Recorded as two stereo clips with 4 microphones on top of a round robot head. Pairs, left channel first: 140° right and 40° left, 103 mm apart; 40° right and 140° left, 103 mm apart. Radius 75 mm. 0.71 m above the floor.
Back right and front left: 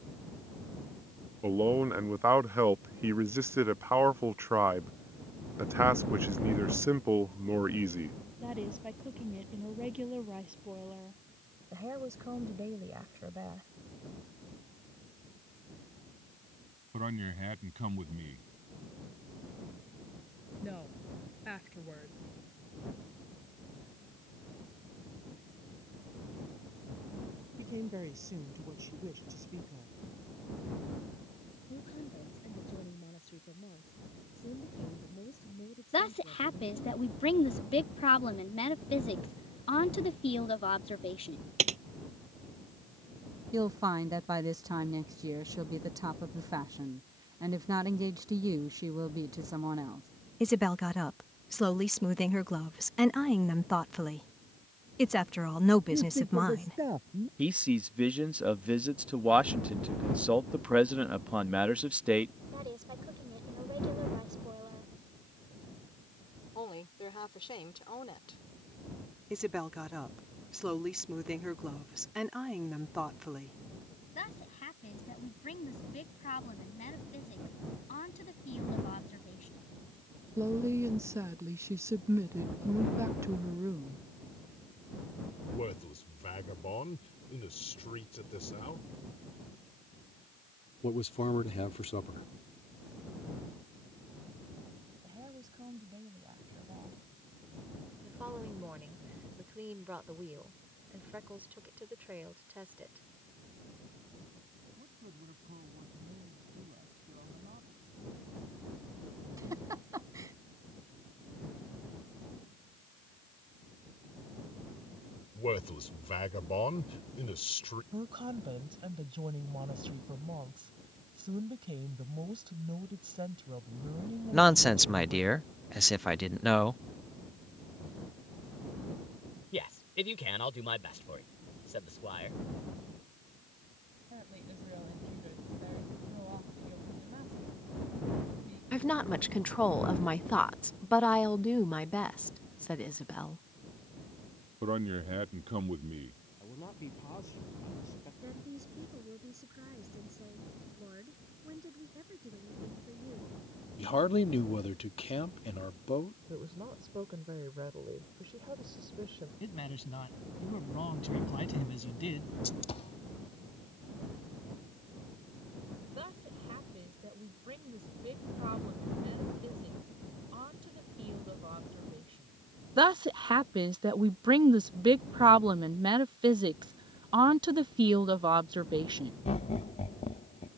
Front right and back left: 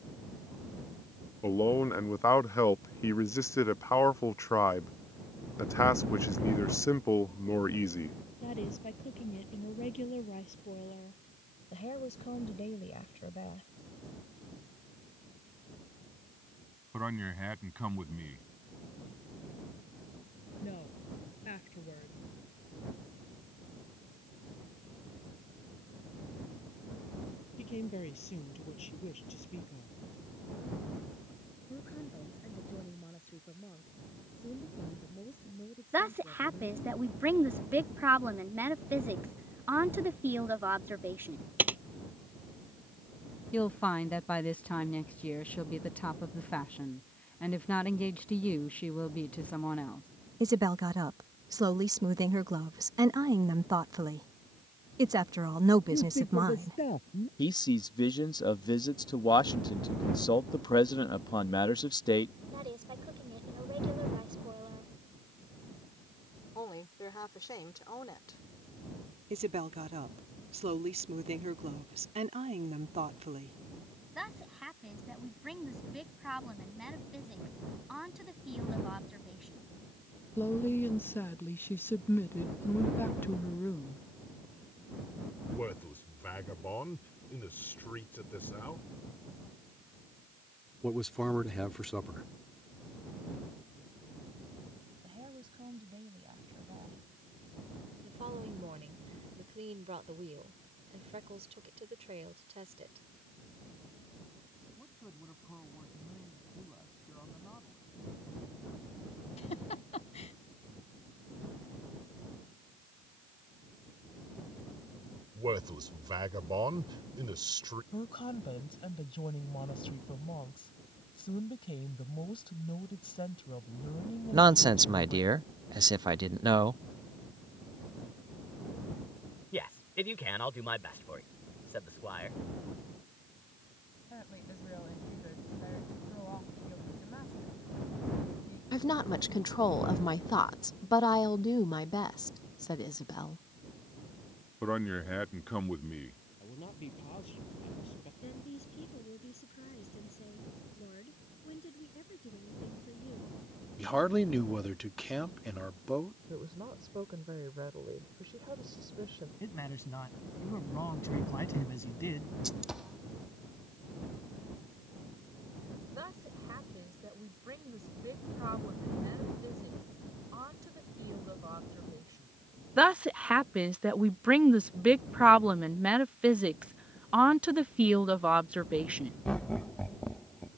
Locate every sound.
1.4 s a man speaking: 5° right
8.4 s a woman speaking: 40° right
11.7 s a woman speaking: 20° right
16.9 s a man speaking: 60° left
20.6 s a woman speaking: 45° right
27.6 s a woman speaking: 20° right
31.7 s a woman speaking: 115° right
35.9 s a woman speaking: 155° right
41.6 s typing on a keyboard: 65° left
43.5 s a woman speaking: 25° left
50.4 s a woman speaking: 135° left
55.9 s a man speaking: 20° right
57.4 s a man speaking: 30° right
62.5 s a woman speaking: 95° left
66.5 s a woman speaking: 100° right
69.3 s a woman speaking: 125° left
74.2 s a woman speaking: 135° right
80.4 s a woman speaking: 10° left
85.5 s a man speaking: 115° right
90.8 s a man speaking: 130° right
95.0 s a woman speaking: 95° left
98.0 s a woman speaking: 115° left
104.8 s a man speaking: 40° left
109.4 s a giggle: 20° right
115.3 s a man speaking: 170° right
117.9 s a woman speaking: straight ahead
124.3 s a man speaking: 130° left
129.5 s a man speaking: 115° right
134.1 s a woman speaking: 20° left
138.7 s a woman speaking: 65° right
144.6 s a man speaking: 40° left
146.4 s a man speaking: 75° right
148.2 s a woman speaking: 15° right
153.8 s a man speaking: 130° right
156.3 s a woman speaking: 90° left
159.4 s a man speaking: 110° right
162.4 s a gunshot: 140° right
165.9 s a woman speaking: 80° left
172.8 s a woman speaking: 65° left
179.2 s laughter: 125° right